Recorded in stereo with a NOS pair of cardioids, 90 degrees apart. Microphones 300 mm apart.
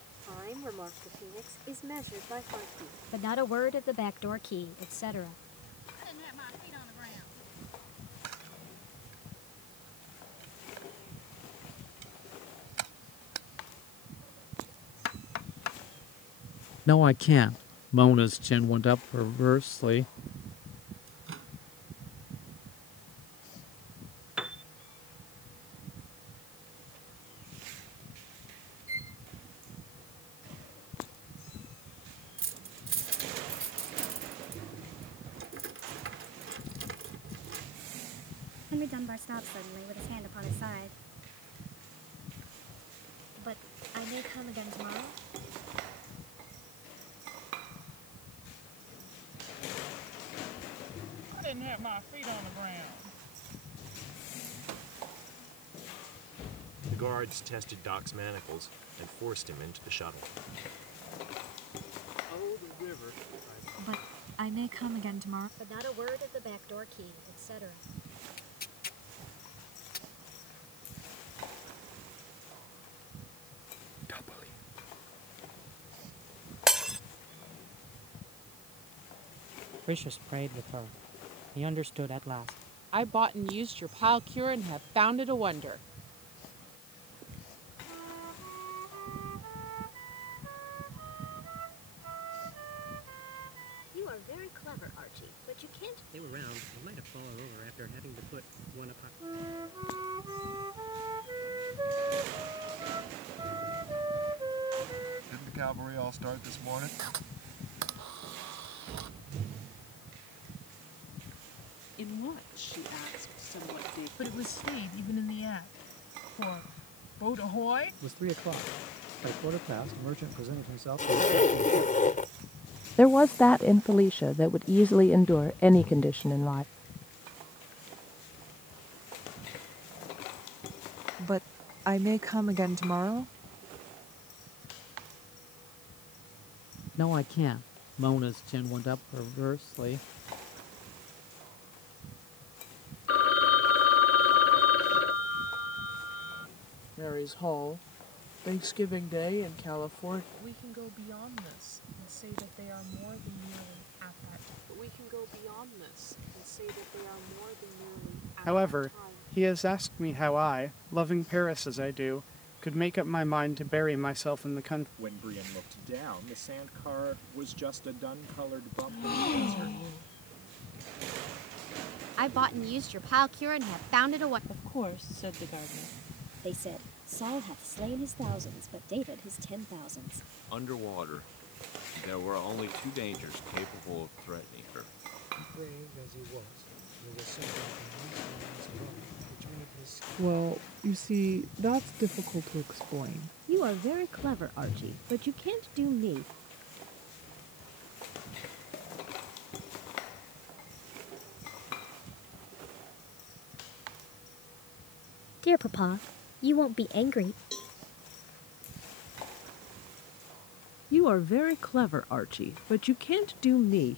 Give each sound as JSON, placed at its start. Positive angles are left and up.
{"t": 0.3, "sound": "a woman speaking", "azimuth_deg": -10}
{"t": 3.1, "sound": "a woman speaking", "azimuth_deg": 60}
{"t": 5.9, "sound": "a woman speaking", "azimuth_deg": 45}
{"t": 8.2, "sound": "a camera shutter", "azimuth_deg": -60}
{"t": 15.1, "sound": "knocking", "azimuth_deg": 65}
{"t": 16.9, "sound": "a man speaking", "azimuth_deg": 45}
{"t": 21.1, "sound": "a microwave", "azimuth_deg": -40}
{"t": 24.4, "sound": "a piano", "azimuth_deg": -5}
{"t": 28.9, "sound": "a violin", "azimuth_deg": -10}
{"t": 32.4, "sound": "keys jangling", "azimuth_deg": -40}
{"t": 38.7, "sound": "a woman speaking", "azimuth_deg": -40}
{"t": 43.4, "sound": "a woman speaking", "azimuth_deg": -45}
{"t": 51.3, "sound": "a woman speaking", "azimuth_deg": -25}
{"t": 54.7, "sound": "a microwave", "azimuth_deg": -65}
{"t": 56.9, "sound": "a man speaking", "azimuth_deg": -70}
{"t": 62.3, "sound": "a man speaking", "azimuth_deg": 65}
{"t": 63.8, "sound": "a woman speaking", "azimuth_deg": -45}
{"t": 65.6, "sound": "a woman speaking", "azimuth_deg": -45}
{"t": 68.4, "sound": "tearing paper", "azimuth_deg": 30}
{"t": 74.1, "sound": "whispering", "azimuth_deg": 5}
{"t": 76.7, "sound": "breaking glass", "azimuth_deg": 0}
{"t": 79.9, "sound": "a man speaking", "azimuth_deg": -20}
{"t": 82.9, "sound": "a woman speaking", "azimuth_deg": -20}
{"t": 87.9, "sound": "a flute", "azimuth_deg": -60}
{"t": 93.9, "sound": "a woman speaking", "azimuth_deg": 60}
{"t": 96.1, "sound": "a man speaking", "azimuth_deg": -30}
{"t": 99.2, "sound": "a flute", "azimuth_deg": -15}
{"t": 105.3, "sound": "a man speaking", "azimuth_deg": -55}
{"t": 107.0, "sound": "a camera shutter", "azimuth_deg": -65}
{"t": 112.0, "sound": "a woman speaking", "azimuth_deg": 50}
{"t": 114.2, "sound": "a woman speaking", "azimuth_deg": 45}
{"t": 118.0, "sound": "a man speaking", "azimuth_deg": -65}
{"t": 121.0, "sound": "a zipper", "azimuth_deg": 25}
{"t": 123.0, "sound": "a woman speaking", "azimuth_deg": 5}
{"t": 131.2, "sound": "a woman speaking", "azimuth_deg": -10}
{"t": 137.0, "sound": "a man speaking", "azimuth_deg": 55}
{"t": 143.1, "sound": "a phone ringing", "azimuth_deg": 45}
{"t": 147.0, "sound": "a woman speaking", "azimuth_deg": 15}
{"t": 150.3, "sound": "a woman speaking", "azimuth_deg": -40}
{"t": 154.7, "sound": "a woman speaking", "azimuth_deg": -70}
{"t": 158.5, "sound": "a man speaking", "azimuth_deg": 0}
{"t": 165.0, "sound": "a man speaking", "azimuth_deg": -50}
{"t": 168.9, "sound": "a gasp", "azimuth_deg": 30}
{"t": 172.2, "sound": "a woman speaking", "azimuth_deg": -50}
{"t": 174.5, "sound": "a woman speaking", "azimuth_deg": 25}
{"t": 176.4, "sound": "a woman speaking", "azimuth_deg": -20}
{"t": 180.5, "sound": "a man speaking", "azimuth_deg": 70}
{"t": 185.6, "sound": "a man speaking", "azimuth_deg": -30}
{"t": 190.2, "sound": "a woman speaking", "azimuth_deg": -25}
{"t": 193.5, "sound": "a woman speaking", "azimuth_deg": -55}
{"t": 198.7, "sound": "a pop", "azimuth_deg": 40}
{"t": 205.4, "sound": "a woman speaking", "azimuth_deg": 35}
{"t": 207.5, "sound": "a cowbell", "azimuth_deg": 5}
{"t": 210.9, "sound": "a woman speaking", "azimuth_deg": 65}